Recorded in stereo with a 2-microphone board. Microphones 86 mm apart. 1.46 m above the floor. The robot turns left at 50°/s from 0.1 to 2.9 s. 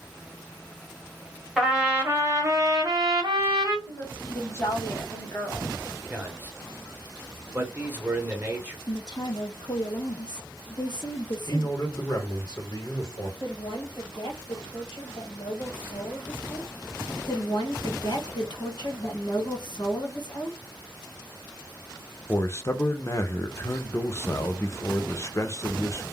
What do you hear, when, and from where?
1.6 s a trumpet: straight ahead, 0.8 m; by 3.8 s 70° right, 0.8 m
3.9 s a woman speaking: 35° left (ahead or behind), 1.2 m
6.1 s a man speaking: 20° right (ahead or behind), 0.9 m
8.9 s a woman speaking: 55° left (ahead or behind), 0.7 m
11.5 s a man speaking: 45° left (ahead or behind), 1.2 m
13.4 s a woman speaking: 75° left (ahead or behind), 1.1 m
17.3 s a woman speaking: 60° left (ahead or behind), 1.2 m
22.3 s a man speaking: 35° left (ahead or behind), 0.5 m